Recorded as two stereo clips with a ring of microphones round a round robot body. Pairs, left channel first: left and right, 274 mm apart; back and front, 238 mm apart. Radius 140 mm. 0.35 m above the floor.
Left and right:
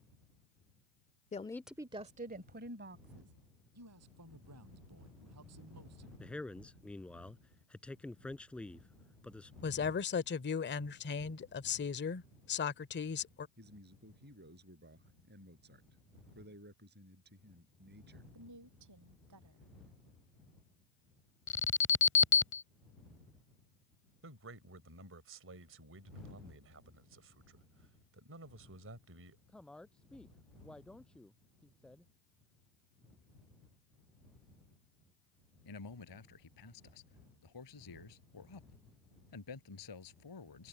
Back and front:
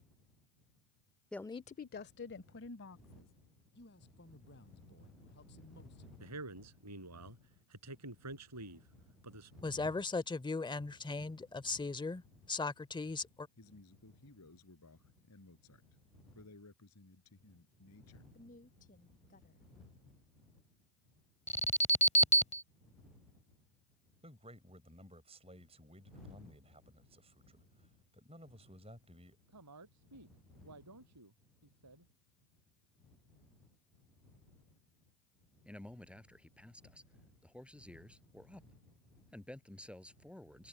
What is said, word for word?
They'll need to be dusted and put in boxes. You ask Farmer Brown's boy who helps him most. The herons, meanwhile, had taken French leave, but the... Was ever such a view entertained of Caesar, Socrates, or... His musical heroes were Bach and Mozart, for they represented to him nature. New tin gutter. So great were the number of slaves who waited upon the inhabitants of Phutra, that none of us was apt to be... Come, Art, speak. Why don't you? He said. In a moment after he passed us, the horses' ears were up and bent themselves forwards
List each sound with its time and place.
1.3 s a woman speaking: 95° left; by 3.3 s 140° right
3.8 s a man speaking: 125° right
6.2 s a man speaking: 5° left
9.6 s a woman speaking: 115° left
13.6 s a man speaking: 145° right
18.3 s a woman speaking: 115° right
21.5 s an alarm: 125° left
24.2 s a man speaking: 60° right
29.5 s a woman speaking: 5° left
35.6 s a man speaking: 85° left